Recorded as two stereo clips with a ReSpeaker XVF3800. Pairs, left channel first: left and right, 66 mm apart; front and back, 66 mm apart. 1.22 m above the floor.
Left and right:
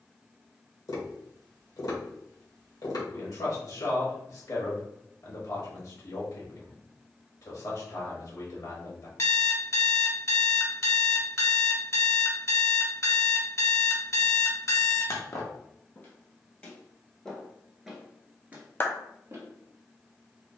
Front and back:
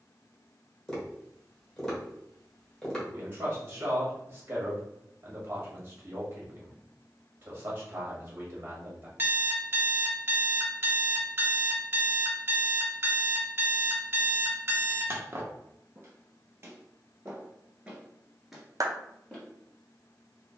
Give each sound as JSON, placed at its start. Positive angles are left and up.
{"t": 0.9, "sound": "tapping", "azimuth_deg": 80, "distance_m": 1.5}
{"t": 3.1, "sound": "a man speaking", "azimuth_deg": 120, "distance_m": 1.8}
{"t": 9.2, "sound": "an alarm clock", "azimuth_deg": 125, "distance_m": 0.9}
{"t": 15.9, "sound": "footsteps", "azimuth_deg": 140, "distance_m": 1.9}
{"t": 18.8, "sound": "a clap", "azimuth_deg": 145, "distance_m": 0.5}